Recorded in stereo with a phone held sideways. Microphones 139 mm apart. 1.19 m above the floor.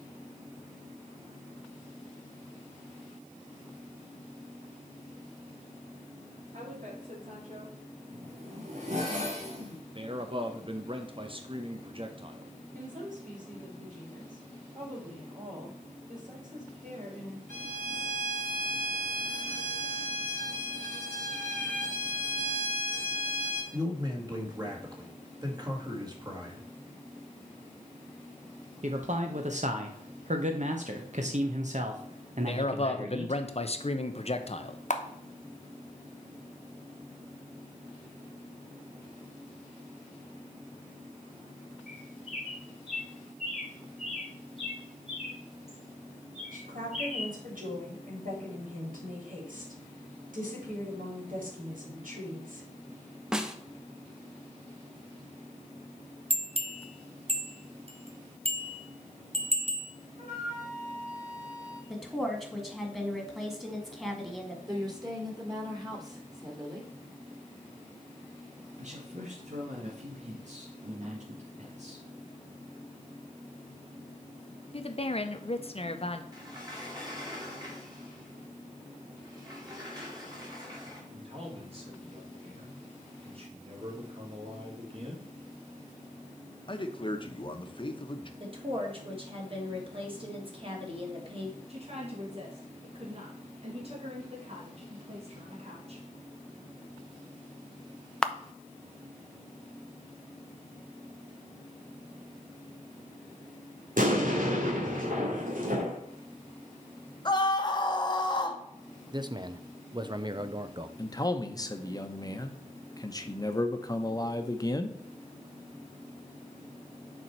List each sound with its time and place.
6.5 s a woman speaking: 65° right (ahead or behind), 3 m
8.1 s a zipper: 60° right (ahead or behind), 2 m
9.9 s a man speaking: 40° right (ahead or behind), 0.8 m
12.7 s a woman speaking: 80° right, 4 m
17.5 s a violin: 75° right (ahead or behind), 4.5 m
23.7 s a man speaking: 30° right (ahead or behind), 1.9 m
28.8 s a man speaking: 60° right (ahead or behind), 0.9 m
32.5 s a man speaking: 50° left (ahead or behind), 0.8 m
34.9 s a camera shutter: 65° left (ahead or behind), 1.0 m
41.9 s a bird: 5° right (ahead or behind), 2 m
46.5 s a woman speaking: 80° right, 4 m
53.3 s a snare drum: 5° right (ahead or behind), 0.8 m
56.3 s a bell: 45° right (ahead or behind), 1.0 m
60.2 s a flute: 70° right (ahead or behind), 3.5 m
61.9 s a woman speaking: centre (ahead or behind), 2.0 m
64.7 s a woman speaking: 30° right (ahead or behind), 3 m
68.8 s a man speaking: 60° right (ahead or behind), 1.6 m
74.7 s a woman speaking: 45° left (ahead or behind), 0.8 m
76.3 s a sliding door: 30° right (ahead or behind), 2.5 m
81.1 s a man speaking: 45° right (ahead or behind), 2.5 m
86.7 s a man speaking: 35° left (ahead or behind), 0.9 m
88.4 s a woman speaking: 40° right (ahead or behind), 2.5 m
91.7 s a woman speaking: 50° right (ahead or behind), 2 m
98.2 s a camera shutter: 5° left (ahead or behind), 0.5 m
104.0 s an explosion: 75° right (ahead or behind), 1.8 m
107.2 s a scream: 30° left (ahead or behind), 1.0 m
109.1 s a man speaking: 35° right (ahead or behind), 0.5 m
111.0 s a man speaking: 25° left (ahead or behind), 0.9 m